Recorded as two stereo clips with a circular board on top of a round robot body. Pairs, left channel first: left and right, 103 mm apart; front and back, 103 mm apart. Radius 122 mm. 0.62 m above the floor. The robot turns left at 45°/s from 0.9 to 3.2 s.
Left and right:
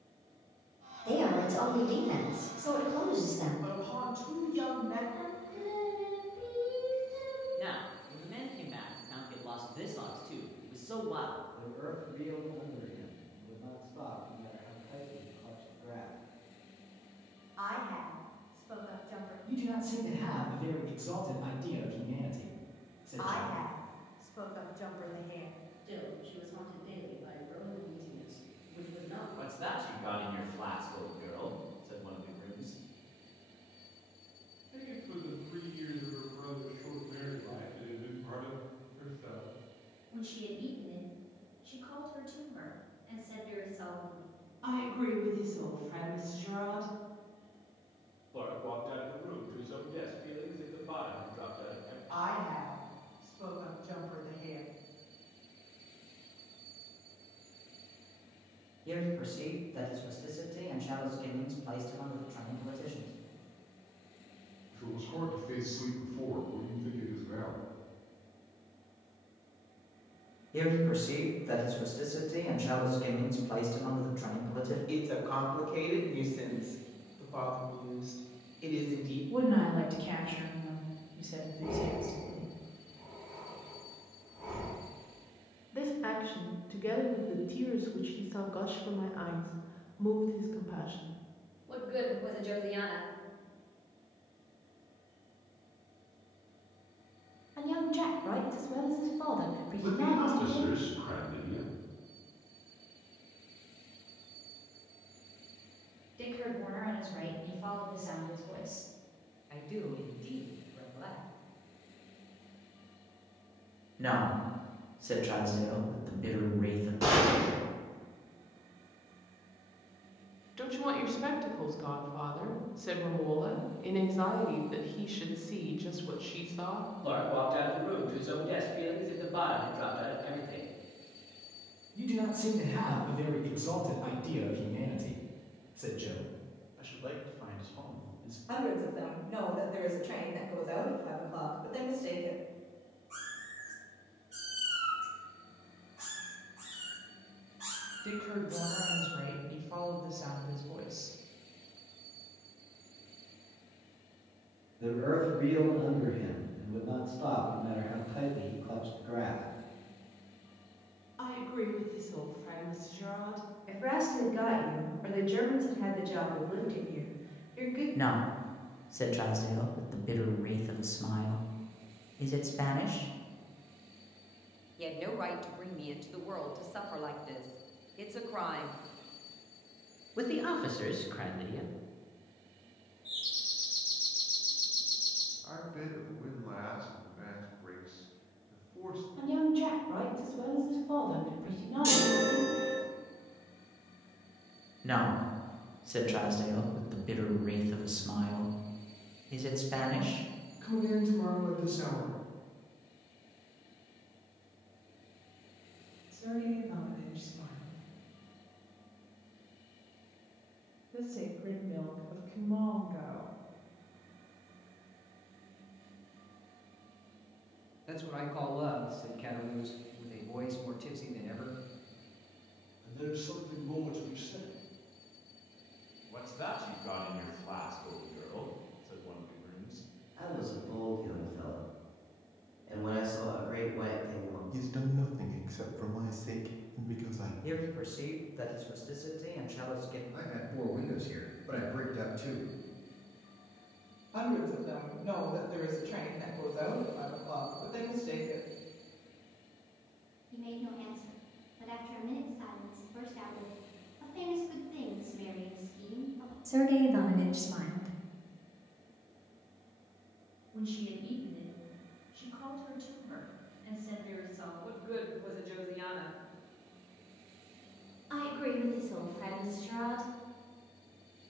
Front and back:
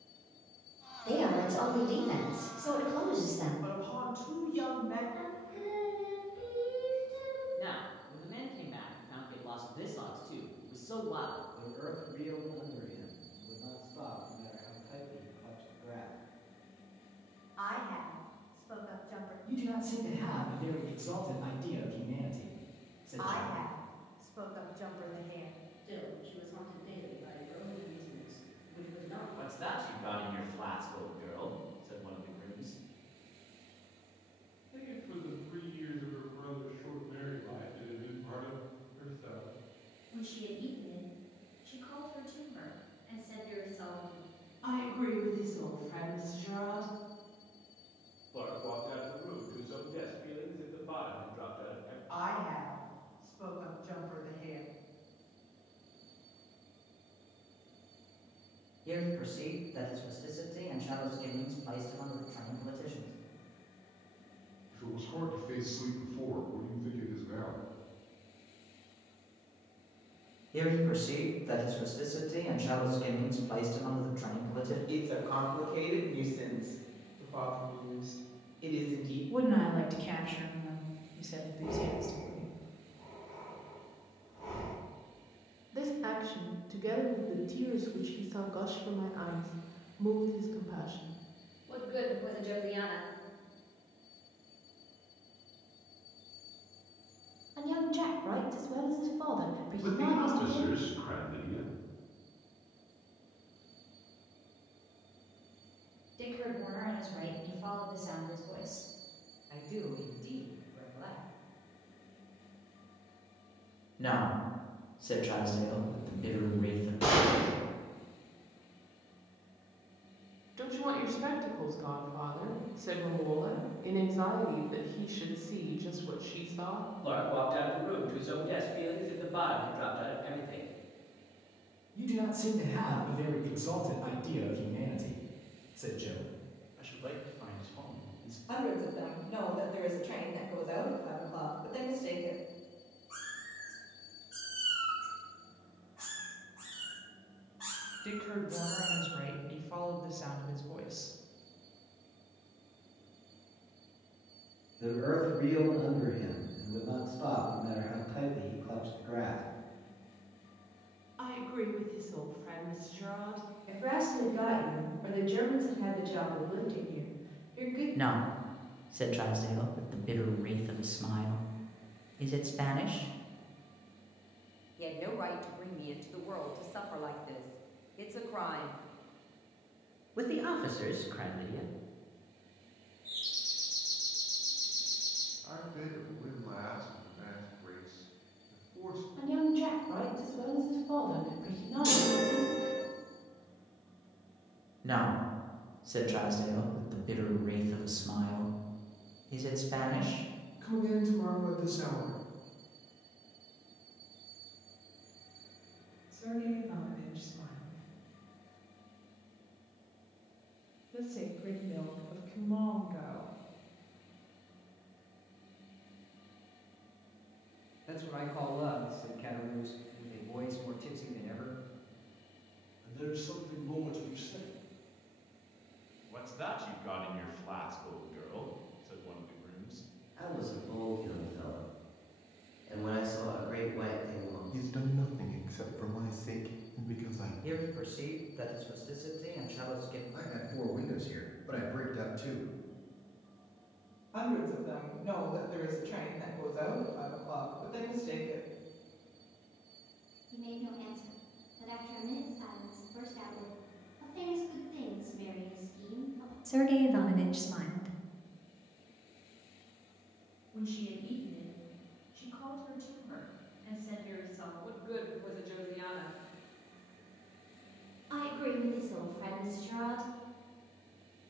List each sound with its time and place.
1.1 s a woman speaking: 10° right, 1.8 m; by 3.5 s 105° right, 1.8 m
3.6 s a woman speaking: 45° right, 0.9 m
5.1 s singing: 35° right, 1.4 m
7.6 s a man speaking: 15° right, 0.5 m
11.6 s a man speaking: 90° right, 1.2 m
17.6 s a woman speaking: 55° right, 0.7 m
19.4 s a man speaking: 80° right, 1.8 m
23.2 s a woman speaking: 135° left, 0.6 m
25.9 s a woman speaking: 80° right, 1.6 m
29.3 s a man speaking: 95° right, 1.9 m
34.7 s a man speaking: 50° right, 1.7 m
40.1 s a woman speaking: 60° right, 2.0 m
44.6 s a woman speaking: 35° right, 1.3 m
48.3 s a man speaking: 55° right, 1.6 m
52.1 s a woman speaking: 80° right, 1.8 m
58.9 s a man speaking: 80° right, 1.5 m
64.7 s a man speaking: 110° right, 1.2 m
70.5 s a man speaking: 45° left, 1.1 m
74.9 s a woman speaking: 170° right, 1.1 m
79.3 s a woman speaking: 85° right, 0.9 m
81.6 s breathing: 15° right, 0.9 m
85.7 s a woman speaking: 150° left, 0.6 m
91.7 s a woman speaking: 10° right, 1.4 m
97.6 s a woman speaking: 145° left, 0.7 m
99.8 s a man speaking: 70° right, 1.3 m
106.2 s a woman speaking: 155° right, 1.3 m
109.5 s a man speaking: 160° left, 0.9 m
114.0 s a man speaking: 25° right, 0.9 m
117.0 s a gunshot: 30° right, 0.9 m
120.6 s a woman speaking: straight behind, 0.7 m
127.0 s a man speaking: 45° right, 1.3 m
131.9 s a man speaking: 145° right, 1.0 m
136.8 s a man speaking: 95° right, 1.4 m
138.5 s a woman speaking: 25° right, 1.6 m
143.1 s a cat meowing: 85° right, 1.2 m
148.0 s a woman speaking: 90° right, 0.7 m
154.8 s a man speaking: 115° right, 1.5 m
161.2 s a woman speaking: 115° left, 0.6 m
163.7 s a woman speaking: 165° right, 1.0 m
167.9 s a man speaking: 115° left, 0.6 m
174.8 s a woman speaking: 5° right, 0.5 m
180.2 s a man speaking: 155° left, 0.5 m
183.1 s a doorbell: 20° right, 1.2 m
185.4 s a man speaking: 165° right, 0.6 m
189.2 s a woman speaking: 105° right, 1.8 m
191.8 s a chime: 35° right, 1.1 m
194.8 s a man speaking: 170° right, 0.7 m
200.6 s a man speaking: 25° left, 1.3 m
206.1 s a woman speaking: 100° right, 1.6 m
210.9 s a woman speaking: 90° right, 0.6 m
217.9 s a man speaking: 5° left, 0.7 m
222.8 s a man speaking: 50° right, 1.2 m
226.1 s a man speaking: 90° left, 0.8 m
230.2 s a man speaking: 80° right, 1.4 m
234.5 s a man speaking: 55° right, 0.7 m
237.4 s a man speaking: 125° left, 0.6 m
240.1 s a man speaking: 40° right, 1.2 m
244.1 s a woman speaking: 65° right, 1.6 m
250.3 s a woman speaking: 165° right, 1.5 m
256.4 s a woman speaking: 85° right, 0.6 m
260.5 s a woman speaking: 60° right, 1.5 m
264.6 s a woman speaking: 30° right, 1.2 m
268.1 s a woman speaking: 175° right, 0.9 m